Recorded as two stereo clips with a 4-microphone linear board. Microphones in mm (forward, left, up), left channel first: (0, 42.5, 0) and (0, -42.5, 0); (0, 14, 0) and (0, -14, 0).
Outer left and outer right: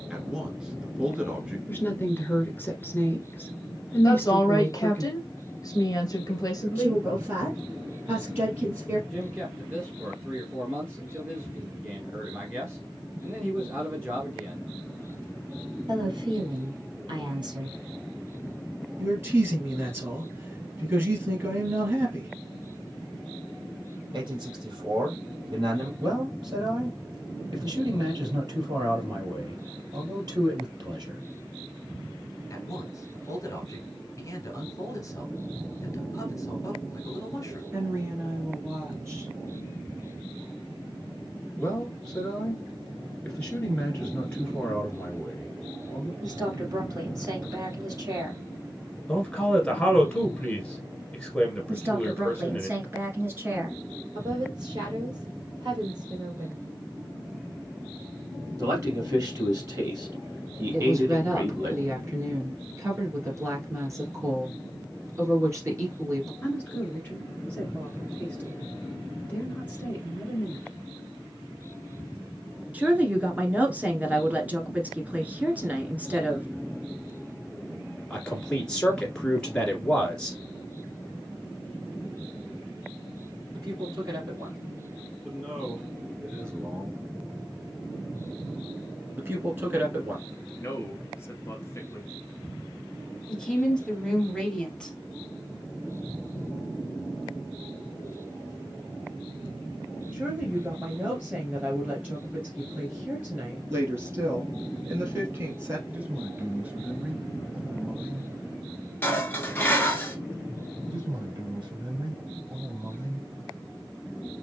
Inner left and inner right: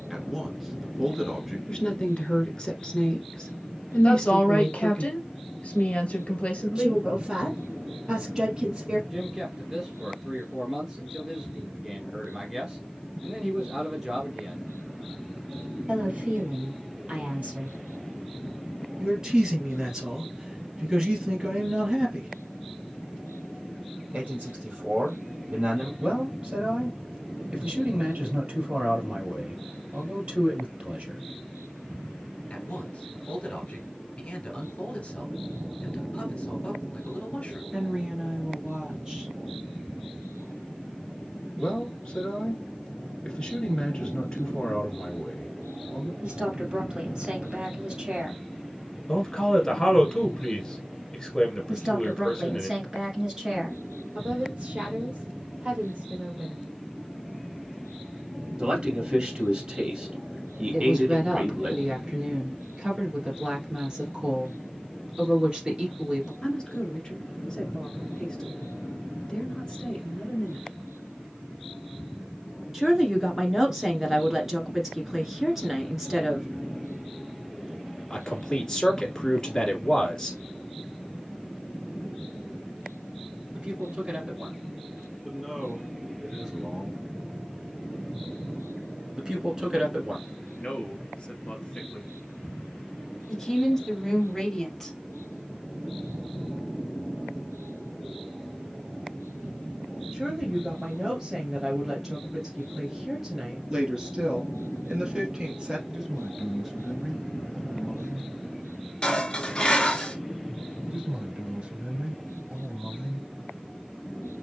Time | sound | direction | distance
0.1 | a man speaking | 10° right (ahead or behind) | 1.2 m
1.7 | a woman speaking | 25° left (ahead or behind) | 1.1 m
4.0 | a woman speaking | 45° left (ahead or behind) | 1.5 m
6.8 | a woman speaking | 30° right (ahead or behind) | 2 m
9.1 | a man speaking | 25° right (ahead or behind) | 1.3 m
15.9 | a woman speaking | 60° right (ahead or behind) | 3 m
19.0 | a man speaking | 30° right (ahead or behind) | 2.5 m
24.1 | a man speaking | 55° right (ahead or behind) | 3 m
26.0 | a man speaking | 55° right (ahead or behind) | 3 m
32.5 | a man speaking | 40° left (ahead or behind) | 1.6 m
37.7 | a woman speaking | 35° right (ahead or behind) | 2 m
41.6 | a man speaking | 15° left (ahead or behind) | 1.3 m
46.2 | a woman speaking | 40° right (ahead or behind) | 2.5 m
49.1 | a man speaking | 5° left (ahead or behind) | 1.1 m
51.7 | a woman speaking | 25° right (ahead or behind) | 1.5 m
54.1 | a woman speaking | 55° right (ahead or behind) | 3 m
58.6 | a man speaking | 40° right (ahead or behind) | 2.5 m
60.7 | a woman speaking | 35° right (ahead or behind) | 2 m
66.4 | a woman speaking | 15° left (ahead or behind) | 1.6 m
72.7 | a woman speaking | 20° right (ahead or behind) | 1.2 m
78.1 | a man speaking | 10° left (ahead or behind) | 1.6 m
83.5 | a man speaking | 40° right (ahead or behind) | 2 m
85.2 | a man speaking | 30° right (ahead or behind) | 1.4 m
89.2 | a man speaking | 30° right (ahead or behind) | 2.5 m
90.6 | a man speaking | 30° left (ahead or behind) | 1.2 m
93.3 | a woman speaking | 10° left (ahead or behind) | 1.9 m
100.1 | a woman speaking | 20° right (ahead or behind) | 1.5 m
103.7 | a woman speaking | 30° right (ahead or behind) | 2.5 m
105.9 | a man speaking | 20° right (ahead or behind) | 1.2 m
109.0 | dishes clattering | 25° left (ahead or behind) | 0.8 m
110.8 | a man speaking | 55° right (ahead or behind) | 2.5 m